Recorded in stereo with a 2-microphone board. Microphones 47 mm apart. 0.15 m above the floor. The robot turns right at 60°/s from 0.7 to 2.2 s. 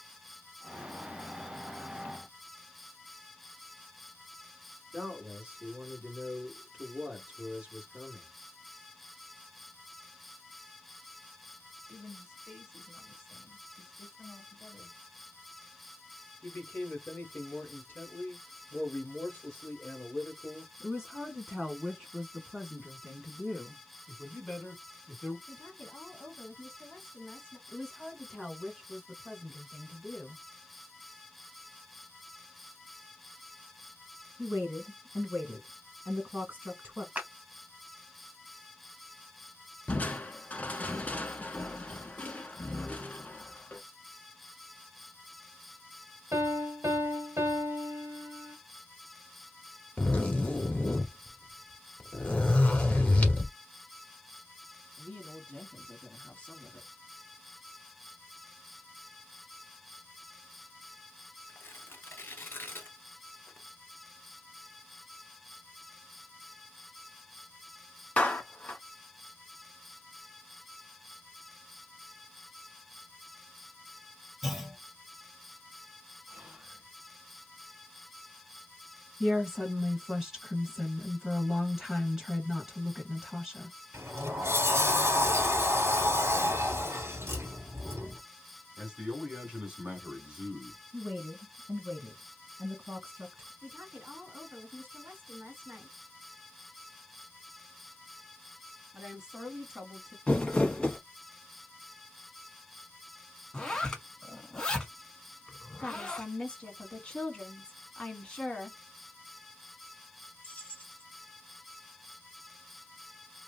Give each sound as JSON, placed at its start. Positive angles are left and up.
{"t": 4.9, "sound": "a man speaking", "side_deg": -20, "distance_m": 1.6}
{"t": 11.9, "sound": "a woman speaking", "side_deg": -10, "distance_m": 1.7}
{"t": 16.4, "sound": "a man speaking", "side_deg": 35, "distance_m": 1.4}
{"t": 20.8, "sound": "a woman speaking", "side_deg": -10, "distance_m": 1.6}
{"t": 24.1, "sound": "a man speaking", "side_deg": 15, "distance_m": 1.6}
{"t": 25.5, "sound": "a woman speaking", "side_deg": 30, "distance_m": 1.7}
{"t": 27.7, "sound": "a woman speaking", "side_deg": 10, "distance_m": 1.3}
{"t": 34.4, "sound": "a woman speaking", "side_deg": -35, "distance_m": 1.8}
{"t": 37.1, "sound": "a clap", "side_deg": -30, "distance_m": 1.2}
{"t": 39.9, "sound": "crushing", "side_deg": 35, "distance_m": 0.6}
{"t": 46.3, "sound": "a piano", "side_deg": -75, "distance_m": 1.2}
{"t": 50.0, "sound": "a zipper", "side_deg": 30, "distance_m": 1.3}
{"t": 55.0, "sound": "a woman speaking", "side_deg": 30, "distance_m": 1.1}
{"t": 61.5, "sound": "tearing paper", "side_deg": 55, "distance_m": 1.2}
{"t": 68.2, "sound": "a clap", "side_deg": 30, "distance_m": 1.0}
{"t": 74.4, "sound": "a clunk", "side_deg": -5, "distance_m": 0.8}
{"t": 76.3, "sound": "whispering", "side_deg": -25, "distance_m": 1.6}
{"t": 79.2, "sound": "a woman speaking", "side_deg": -5, "distance_m": 1.2}
{"t": 83.9, "sound": "a sliding door", "side_deg": -70, "distance_m": 1.0}
{"t": 88.8, "sound": "a man speaking", "side_deg": -25, "distance_m": 1.7}
{"t": 90.9, "sound": "a woman speaking", "side_deg": -40, "distance_m": 2.0}
{"t": 93.6, "sound": "a woman speaking", "side_deg": -45, "distance_m": 1.6}
{"t": 98.9, "sound": "a woman speaking", "side_deg": -15, "distance_m": 1.0}
{"t": 100.3, "sound": "crumpling", "side_deg": 25, "distance_m": 0.8}
{"t": 103.5, "sound": "a zipper", "side_deg": 15, "distance_m": 0.9}
{"t": 105.8, "sound": "a woman speaking", "side_deg": 25, "distance_m": 1.2}
{"t": 110.4, "sound": "keys jangling", "side_deg": 30, "distance_m": 1.0}